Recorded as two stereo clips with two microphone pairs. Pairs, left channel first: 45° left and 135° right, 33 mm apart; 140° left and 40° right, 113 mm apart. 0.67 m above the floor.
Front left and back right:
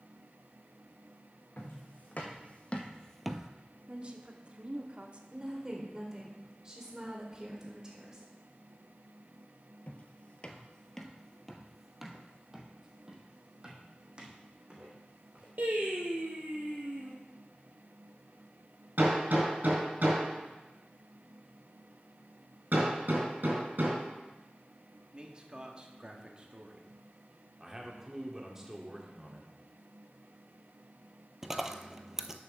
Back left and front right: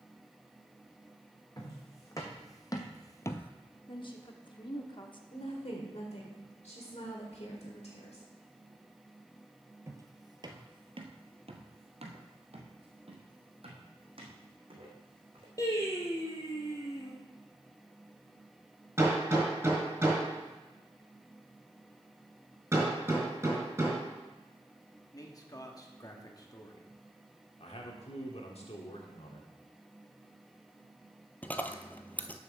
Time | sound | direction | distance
1.6 | footsteps | 80° left | 2.5 m
3.9 | a woman speaking | straight behind | 1.1 m
5.3 | a woman speaking | 160° left | 1.8 m
9.9 | footsteps | 20° left | 1.0 m
15.6 | singing | 160° right | 2.5 m
19.0 | hammering | 105° right | 4.5 m
25.1 | a man speaking | 175° right | 1.1 m
27.6 | a man speaking | 155° left | 1.4 m
31.4 | a dropped coin | straight behind | 0.6 m